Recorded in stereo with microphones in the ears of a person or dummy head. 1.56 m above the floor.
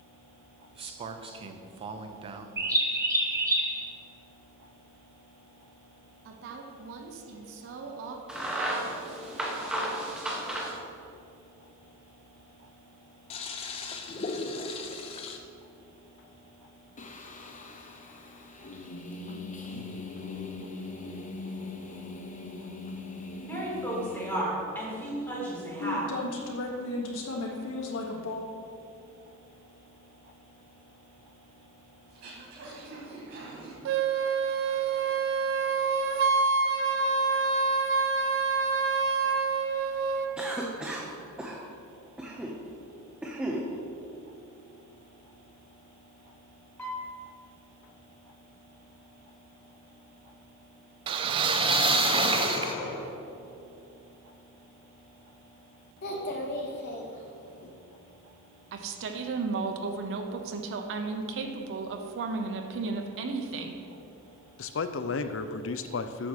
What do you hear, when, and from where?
0.8 s a man speaking: 35° right (ahead or behind), 0.9 m
2.6 s a bird: 20° right (ahead or behind), 1.3 m
6.2 s a woman speaking: 65° right (ahead or behind), 1.2 m
8.3 s a crack: 10° right (ahead or behind), 1.8 m
13.3 s a toilet flushing: 40° left (ahead or behind), 0.7 m
17.0 s singing: 35° left (ahead or behind), 0.6 m
23.4 s a woman speaking: 5° left (ahead or behind), 4 m
25.8 s a woman speaking: 70° left (ahead or behind), 1.8 m
32.1 s throat clearing: 60° right (ahead or behind), 2.5 m
33.9 s a flute: 60° right (ahead or behind), 0.7 m
40.4 s a cough: centre (ahead or behind), 1.1 m
46.8 s a piano: 15° left (ahead or behind), 2.5 m
51.1 s a whoosh: 25° right (ahead or behind), 0.6 m
56.0 s a child speaking: 50° left (ahead or behind), 1.6 m
58.7 s a woman speaking: 60° right (ahead or behind), 1.2 m
64.6 s a man speaking: 60° left (ahead or behind), 0.6 m